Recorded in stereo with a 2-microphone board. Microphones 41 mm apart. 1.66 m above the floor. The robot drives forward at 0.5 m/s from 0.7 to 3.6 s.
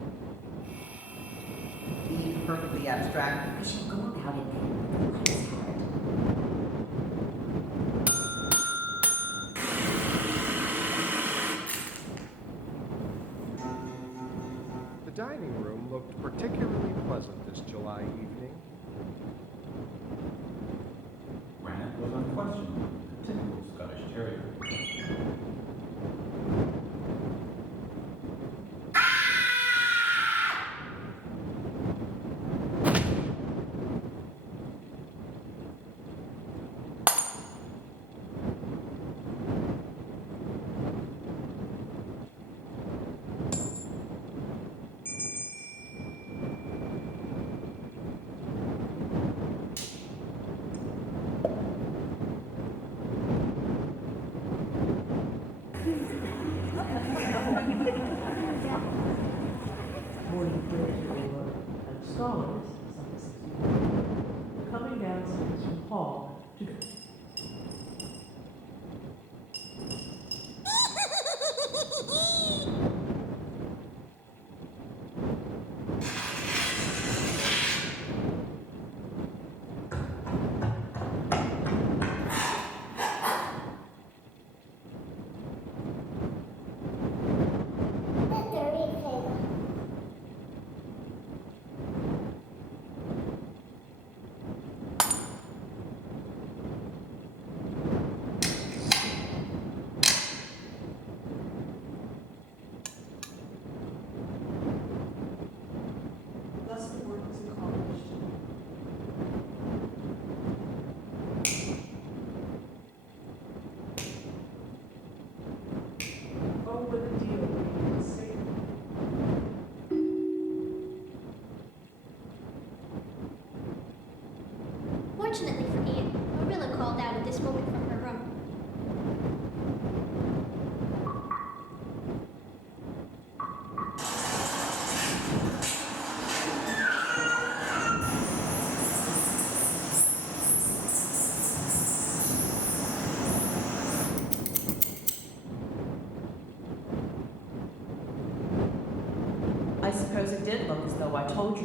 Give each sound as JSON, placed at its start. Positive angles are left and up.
{"t": 2.1, "sound": "a man speaking", "side_deg": 75, "distance_m": 1.7}
{"t": 3.6, "sound": "a woman speaking", "side_deg": 60, "distance_m": 3.0}
{"t": 5.2, "sound": "a finger snap", "side_deg": 20, "distance_m": 0.8}
{"t": 8.1, "sound": "a buzzer", "side_deg": -30, "distance_m": 1.0}
{"t": 9.6, "sound": "a running tap", "side_deg": -50, "distance_m": 1.5}
{"t": 11.7, "sound": "crushing", "side_deg": 35, "distance_m": 2.0}
{"t": 13.6, "sound": "a guitar", "side_deg": 45, "distance_m": 3.5}
{"t": 15.1, "sound": "a man speaking", "side_deg": -35, "distance_m": 0.7}
{"t": 21.6, "sound": "a man speaking", "side_deg": 60, "distance_m": 3.5}
{"t": 24.6, "sound": "a ringtone", "side_deg": 45, "distance_m": 2.0}
{"t": 28.9, "sound": "a scream", "side_deg": -60, "distance_m": 1.7}
{"t": 32.8, "sound": "a whoosh", "side_deg": -35, "distance_m": 0.6}
{"t": 37.1, "sound": "breaking glass", "side_deg": -35, "distance_m": 1.4}
{"t": 43.5, "sound": "a dropped coin", "side_deg": 20, "distance_m": 1.1}
{"t": 45.0, "sound": "a bell", "side_deg": 45, "distance_m": 0.9}
{"t": 49.8, "sound": "frying", "side_deg": 65, "distance_m": 3.0}
{"t": 51.4, "sound": "a pop", "side_deg": 35, "distance_m": 0.8}
{"t": 55.7, "sound": "laughter", "side_deg": 55, "distance_m": 0.9}
{"t": 60.3, "sound": "a woman speaking", "side_deg": 85, "distance_m": 1.6}
{"t": 66.8, "sound": "a dropped coin", "side_deg": -50, "distance_m": 1.7}
{"t": 70.7, "sound": "laughter", "side_deg": 55, "distance_m": 0.8}
{"t": 76.0, "sound": "tearing paper", "side_deg": 20, "distance_m": 4.0}
{"t": 79.9, "sound": "running footsteps", "side_deg": 60, "distance_m": 3.5}
{"t": 82.2, "sound": "writing", "side_deg": 35, "distance_m": 4.0}
{"t": 88.3, "sound": "a child speaking", "side_deg": 40, "distance_m": 2.5}
{"t": 95.0, "sound": "breaking glass", "side_deg": -15, "distance_m": 1.2}
{"t": 98.4, "sound": "a camera shutter", "side_deg": 0, "distance_m": 3.5}
{"t": 102.8, "sound": "a buzzer", "side_deg": 15, "distance_m": 0.7}
{"t": 106.7, "sound": "a woman speaking", "side_deg": 0, "distance_m": 5.5}
{"t": 111.4, "sound": "a finger snap", "side_deg": 40, "distance_m": 3.0}
{"t": 116.7, "sound": "a woman speaking", "side_deg": 65, "distance_m": 5.5}
{"t": 119.9, "sound": "a ringtone", "side_deg": 35, "distance_m": 2.5}
{"t": 125.2, "sound": "a woman speaking", "side_deg": 5, "distance_m": 2.0}
{"t": 131.1, "sound": "knocking", "side_deg": 25, "distance_m": 5.0}
{"t": 134.0, "sound": "a baby crying", "side_deg": -5, "distance_m": 4.5}
{"t": 138.0, "sound": "a bird", "side_deg": 70, "distance_m": 4.0}
{"t": 144.2, "sound": "scissors", "side_deg": -5, "distance_m": 1.5}
{"t": 149.8, "sound": "a woman speaking", "side_deg": 55, "distance_m": 2.5}